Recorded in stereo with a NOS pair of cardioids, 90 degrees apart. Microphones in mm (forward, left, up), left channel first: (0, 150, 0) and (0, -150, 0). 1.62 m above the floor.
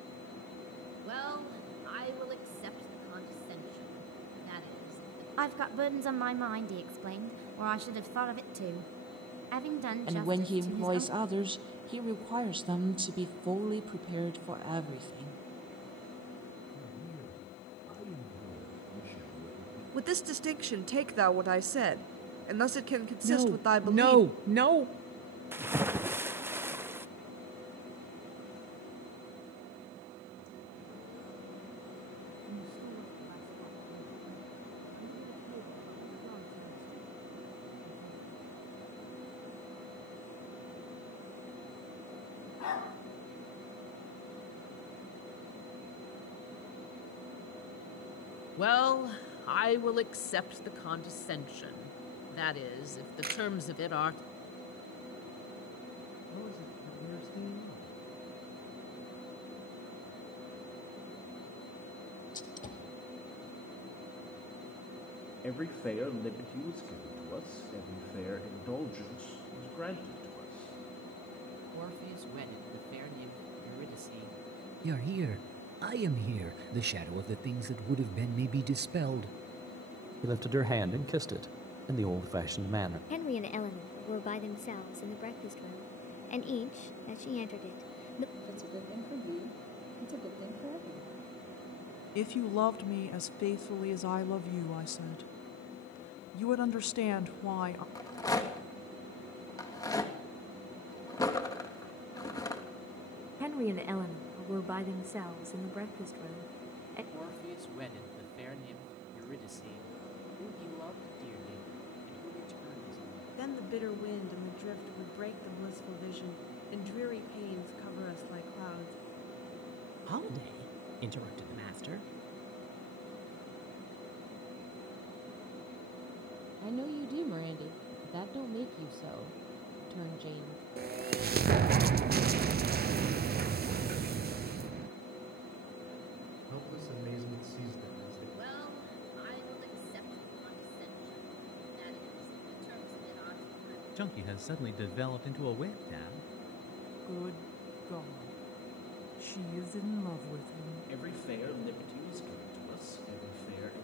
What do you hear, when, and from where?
1.1 s a woman speaking: 50° right, 1.7 m
5.4 s a woman speaking: 65° right, 1.3 m
10.1 s a woman speaking: 15° right, 1.5 m
16.7 s a man speaking: 10° left, 2.5 m
19.9 s a woman speaking: 45° right, 0.8 m
23.2 s a woman speaking: 35° right, 0.7 m
25.5 s a splash: 10° right, 0.7 m
32.5 s a man speaking: 60° right, 1.8 m
42.6 s a dog barking: 60° left, 4.5 m
48.6 s a woman speaking: 50° left, 0.9 m
53.2 s a camera shutter: 30° right, 1.8 m
56.3 s a man speaking: 45° left, 2 m
62.3 s a gunshot: 25° left, 2.5 m
65.4 s a man speaking: 5° left, 2.5 m
71.7 s a man speaking: 65° right, 2.0 m
74.8 s a man speaking: 35° right, 0.9 m
80.2 s a man speaking: 10° right, 1.2 m
83.1 s a woman speaking: 25° left, 0.7 m
88.3 s a woman speaking: 15° right, 4.5 m
92.2 s a woman speaking: 65° left, 1.0 m
98.0 s a rattle: 10° left, 3 m
103.4 s a woman speaking: 10° right, 2.5 m
107.1 s a man speaking: straight ahead, 3.5 m
113.4 s a woman speaking: 50° left, 1.7 m
120.1 s a woman speaking: 40° right, 1.0 m
126.6 s a woman speaking: 15° right, 0.7 m
130.8 s an explosion: 30° right, 0.5 m
136.5 s a man speaking: 45° right, 6.5 m
138.4 s a woman speaking: 40° right, 4.5 m
144.0 s a man speaking: 40° left, 0.7 m
147.1 s a woman speaking: 5° left, 1.0 m
150.9 s a man speaking: 65° left, 3.5 m